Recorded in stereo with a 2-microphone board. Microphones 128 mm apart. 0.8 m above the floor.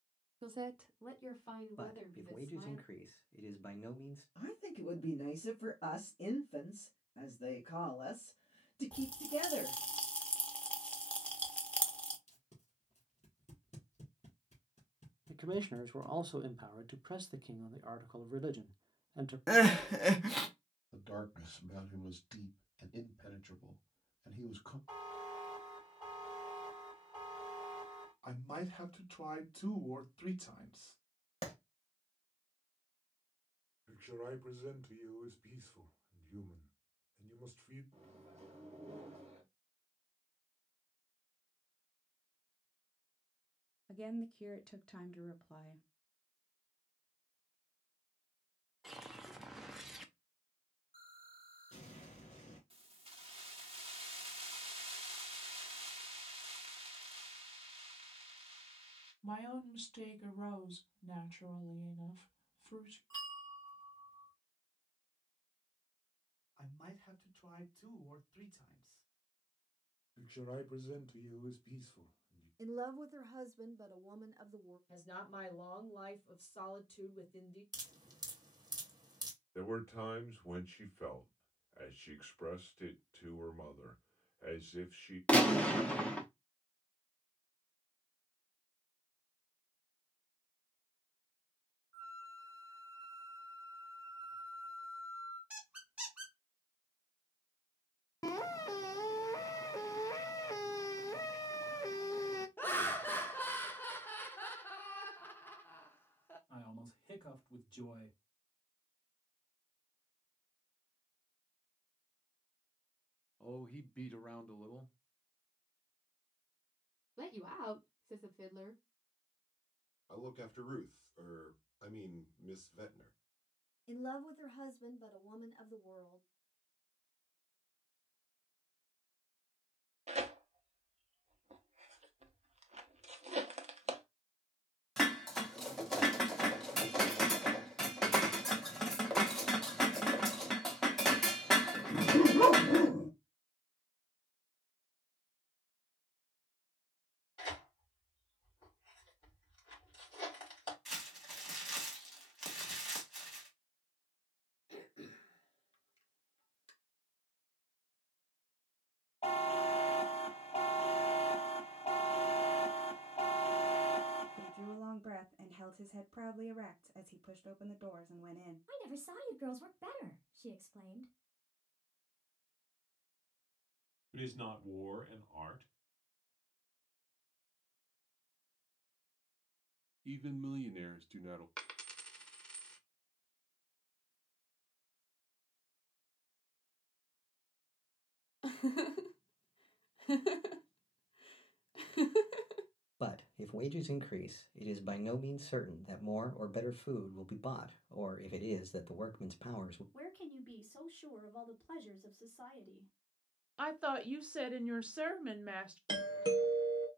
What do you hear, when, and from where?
0.4 s a woman speaking: 50° right (ahead or behind), 0.7 m; by 2.8 s 50° left (ahead or behind), 3 m
1.8 s a man speaking: 15° left (ahead or behind), 0.7 m
4.3 s a woman speaking: 55° left (ahead or behind), 1.5 m
8.9 s a pop: 10° left (ahead or behind), 0.7 m
12.3 s tape being pulled: 60° left (ahead or behind), 1.9 m
15.3 s a man speaking: 35° right (ahead or behind), 0.5 m
19.5 s crying: centre (ahead or behind), 0.7 m
20.9 s a man speaking: 35° left (ahead or behind), 3 m
24.9 s a buzzer: 30° left (ahead or behind), 3 m
28.2 s a man speaking: 45° left (ahead or behind), 1.7 m
31.4 s a clap: 55° left (ahead or behind), 1.2 m
33.9 s a man speaking: 15° right (ahead or behind), 1.1 m
37.9 s a microwave: 55° right (ahead or behind), 1.2 m
43.9 s a woman speaking: 5° left (ahead or behind), 0.6 m
48.8 s a whoosh: centre (ahead or behind), 0.5 m
50.9 s an explosion: 65° left (ahead or behind), 1.8 m
52.7 s keys jangling: 45° right (ahead or behind), 1.1 m
59.2 s a woman speaking: 55° left (ahead or behind), 2.5 m
63.1 s a bell: 35° left (ahead or behind), 1.6 m
66.6 s a man speaking: 35° left (ahead or behind), 2.5 m
70.2 s a man speaking: 40° left (ahead or behind), 1.0 m
72.6 s a woman speaking: 25° right (ahead or behind), 0.6 m
74.9 s a woman speaking: 50° left (ahead or behind), 3 m
77.7 s dripping: 30° right (ahead or behind), 1.3 m
79.5 s a man speaking: 25° left (ahead or behind), 2.5 m
85.3 s a gunshot: 10° left (ahead or behind), 0.8 m
91.9 s a flute: 20° left (ahead or behind), 3 m
95.5 s a squeak: 10° right (ahead or behind), 1.5 m
98.2 s a squeak: 25° left (ahead or behind), 0.5 m
102.6 s laughter: 15° left (ahead or behind), 0.5 m
106.5 s a man speaking: 35° left (ahead or behind), 2.5 m
113.4 s a man speaking: 10° left (ahead or behind), 0.8 m
117.2 s a woman speaking: 10° right (ahead or behind), 1.3 m
120.1 s a man speaking: 50° left (ahead or behind), 2.5 m
123.9 s a woman speaking: 45° left (ahead or behind), 1.5 m
130.1 s tearing paper: 60° right (ahead or behind), 0.6 m
135.0 s dishes clattering: 5° left (ahead or behind), 0.8 m
141.9 s a dog barking: 20° left (ahead or behind), 2.5 m
147.4 s tearing paper: 40° left (ahead or behind), 2.5 m
150.8 s crumpling: centre (ahead or behind), 1.8 m
154.7 s throat clearing: 50° left (ahead or behind), 1.8 m
159.2 s a buzzer: 55° left (ahead or behind), 0.5 m
164.4 s a woman speaking: 45° right (ahead or behind), 1.2 m
168.7 s a woman speaking: 20° right (ahead or behind), 0.9 m
174.1 s a man speaking: 60° right (ahead or behind), 1.4 m
180.1 s a man speaking: 55° right (ahead or behind), 0.5 m
181.6 s a dropped coin: 5° left (ahead or behind), 0.5 m
188.4 s a giggle: 45° left (ahead or behind), 0.5 m
193.0 s a man speaking: 50° left (ahead or behind), 0.7 m
199.9 s a woman speaking: 20° left (ahead or behind), 1.9 m
203.6 s a woman speaking: 10° right (ahead or behind), 0.5 m
205.9 s a doorbell: 35° right (ahead or behind), 0.9 m